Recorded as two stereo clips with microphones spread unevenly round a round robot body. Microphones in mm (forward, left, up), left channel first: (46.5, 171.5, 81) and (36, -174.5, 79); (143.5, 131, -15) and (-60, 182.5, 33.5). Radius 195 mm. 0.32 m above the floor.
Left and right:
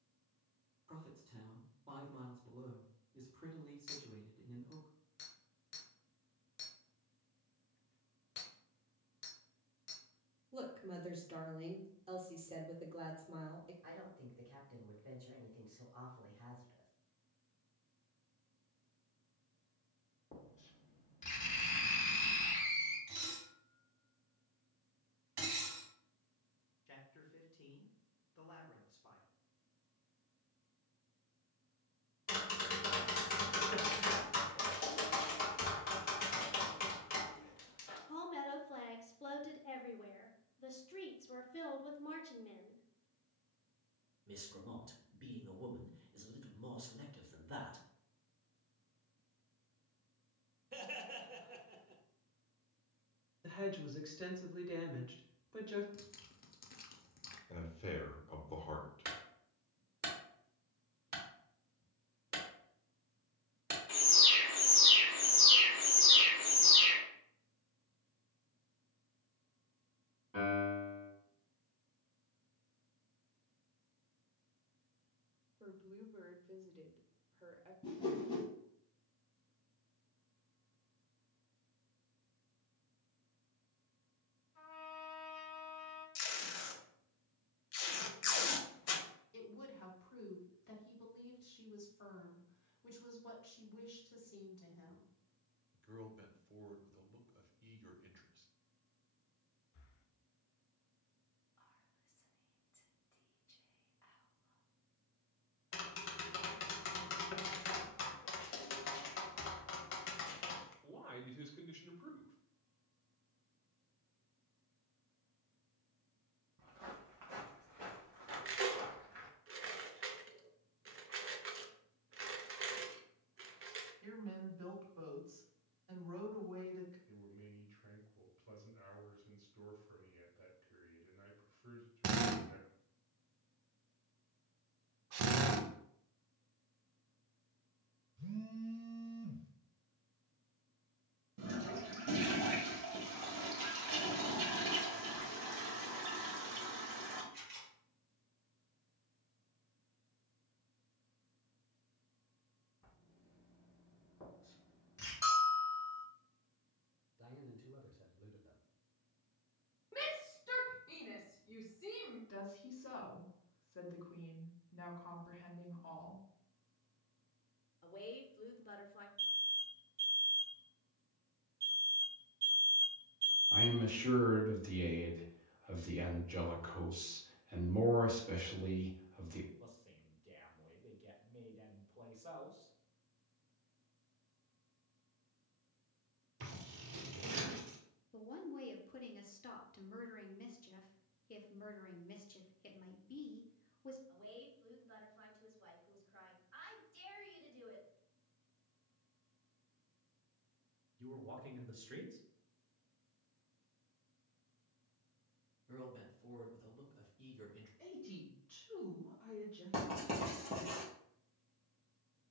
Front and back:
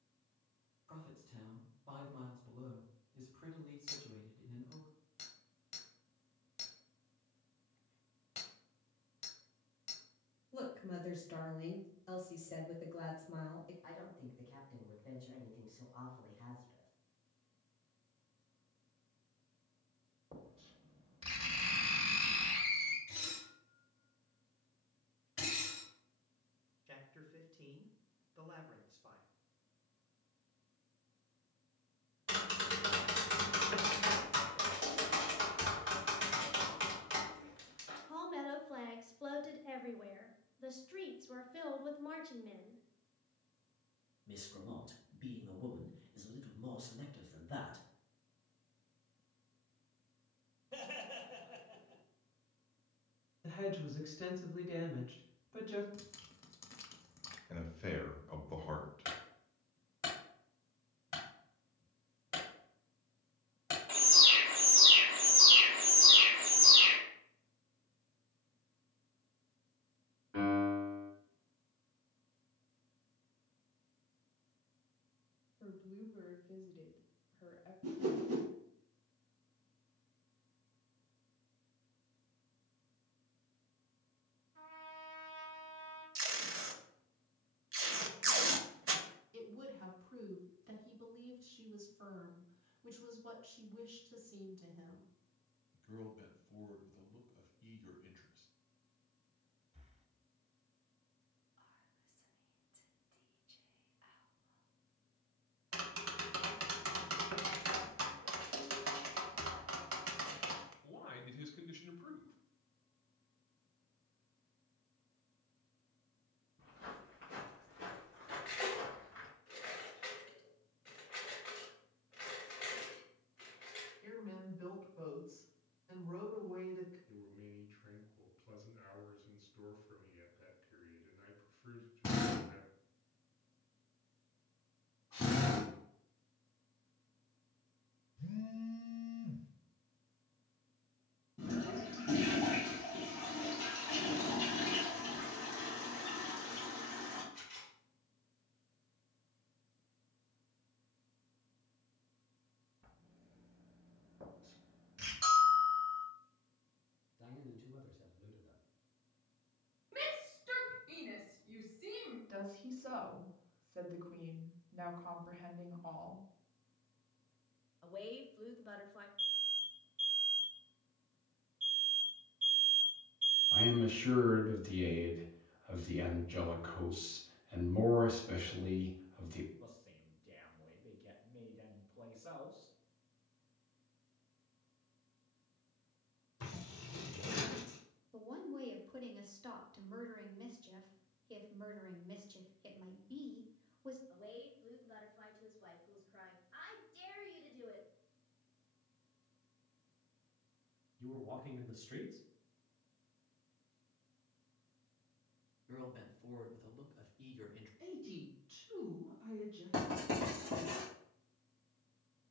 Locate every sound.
0.9 s a man speaking: 135° right, 1.4 m
3.9 s a clink: 30° left, 0.8 m
10.5 s a woman speaking: 30° right, 1.1 m
13.8 s a woman speaking: 90° right, 2 m
20.3 s writing: 115° left, 1.4 m
23.1 s dishes clattering: 100° right, 2 m
26.9 s a man speaking: 95° left, 1.2 m
32.3 s tapping: 145° left, 1.6 m
38.1 s a woman speaking: 50° left, 1.0 m
44.3 s a man speaking: 60° right, 1.4 m
50.7 s laughter: 105° right, 0.9 m
53.4 s a woman speaking: 30° right, 1.5 m
55.9 s dripping: 35° left, 0.7 m
57.5 s a man speaking: 40° left, 1.0 m
59.0 s a clunk: 55° right, 1.6 m
63.9 s an alarm: 120° left, 1.7 m
70.3 s a piano: 165° right, 2.5 m
75.6 s a woman speaking: 30° right, 1.1 m
77.8 s a whoosh: 165° left, 0.7 m
84.5 s a trumpet: 135° left, 1.6 m
86.2 s tape being pulled: 135° left, 0.6 m
89.3 s a woman speaking: 145° left, 1.8 m
95.7 s a man speaking: 45° right, 1.2 m
99.7 s breathing: 95° left, 0.6 m
101.6 s whispering: 170° left, 2 m
105.7 s tapping: 145° left, 0.7 m
110.8 s a man speaking: 10° right, 1.1 m
116.6 s footsteps: 130° right, 1.3 m; by 119.3 s 135° right, 4 m
118.3 s cutlery clinking: 80° right, 0.7 m
124.0 s a woman speaking: 105° right, 2.5 m
127.1 s a man speaking: 100° right, 2 m
132.0 s a drill: 90° right, 0.6 m
138.2 s a phone buzzing: 35° right, 1.1 m
141.4 s a toilet flushing: 85° right, 1.3 m
147.3 s a camera shutter: 125° right, 2.5 m
152.8 s writing: 170° left, 2 m
155.2 s a bell: 170° right, 1.0 m
157.2 s a man speaking: 45° right, 2 m
159.9 s a shout: 160° left, 1.2 m
162.3 s a woman speaking: 115° left, 1.3 m
167.8 s a woman speaking: 45° left, 0.9 m
169.2 s an alarm: 150° right, 2 m
173.5 s a man speaking: 125° right, 1.4 m
179.5 s a man speaking: 155° right, 1.5 m
186.4 s scissors: 70° right, 1.6 m
188.1 s a woman speaking: 90° left, 0.9 m
194.1 s a woman speaking: 135° right, 2.5 m
201.0 s a man speaking: 105° right, 1.3 m
205.7 s a man speaking: 160° right, 2.5 m
207.8 s a woman speaking: 175° left, 1.5 m
209.7 s writing: 165° right, 2.5 m